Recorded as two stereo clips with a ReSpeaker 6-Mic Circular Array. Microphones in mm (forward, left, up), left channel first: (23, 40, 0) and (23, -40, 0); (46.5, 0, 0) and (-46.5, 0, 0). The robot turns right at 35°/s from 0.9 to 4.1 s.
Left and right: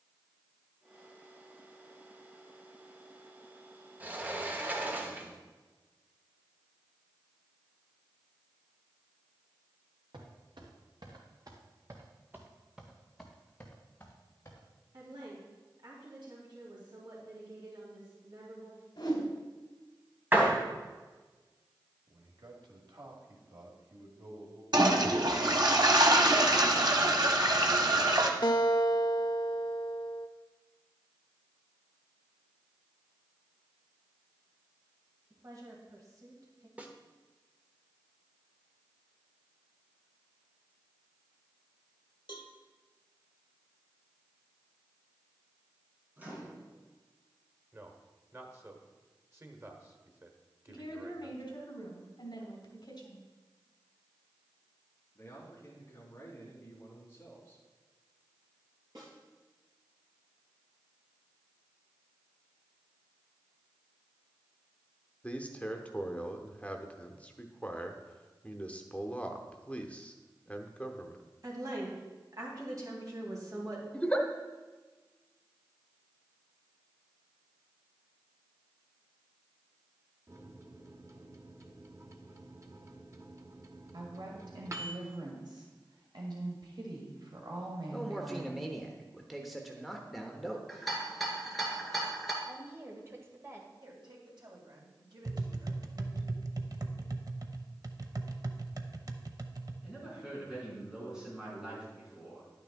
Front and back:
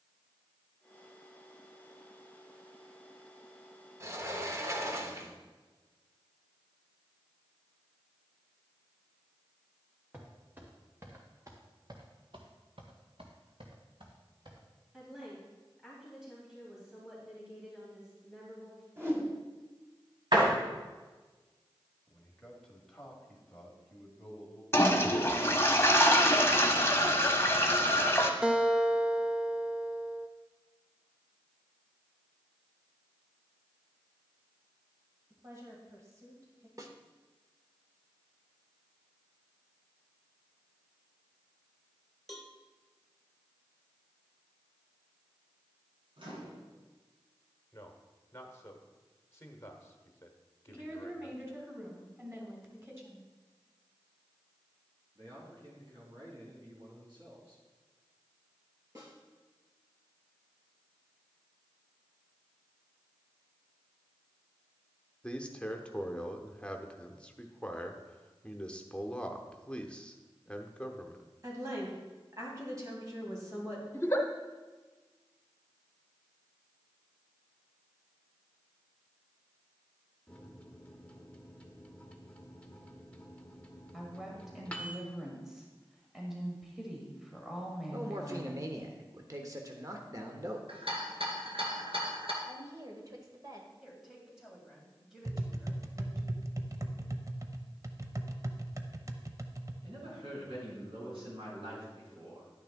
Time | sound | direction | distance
4.0 | a sliding door | 145° right | 1.0 m
10.1 | footsteps | 105° right | 3 m
14.9 | a woman speaking | 95° right | 3.5 m
19.0 | a whoosh | 115° left | 2 m
20.3 | a door slam | 155° right | 2.5 m
22.1 | a man speaking | 85° right | 1.8 m
24.7 | a toilet flushing | 65° right | 1.1 m
28.4 | a guitar | 100° left | 0.6 m
35.3 | a woman speaking | 130° right | 1.9 m
36.8 | a snare drum | 155° right | 0.9 m
42.3 | a cowbell | 90° left | 0.9 m
46.2 | a microwave | 160° right | 3.5 m
47.7 | a man speaking | 50° right | 1.3 m
50.7 | a woman speaking | 115° left | 3 m
55.1 | a man speaking | 150° left | 3.5 m
59.0 | a snare drum | 125° right | 4.5 m
65.2 | a man speaking | 50° left | 0.9 m
71.4 | a woman speaking | 130° right | 3 m
73.9 | a giggle | 25° left | 1.1 m
80.3 | a microwave | 70° right | 1.0 m
83.9 | a woman speaking | 95° right | 1.7 m
87.9 | a man speaking | straight behind | 1.0 m
90.7 | a rattle | straight behind | 1.8 m
92.4 | a woman speaking | 140° right | 1.8 m
93.8 | a woman speaking | 95° right | 3 m
95.2 | tapping | 130° right | 0.7 m
99.8 | a woman speaking | 170° right | 5 m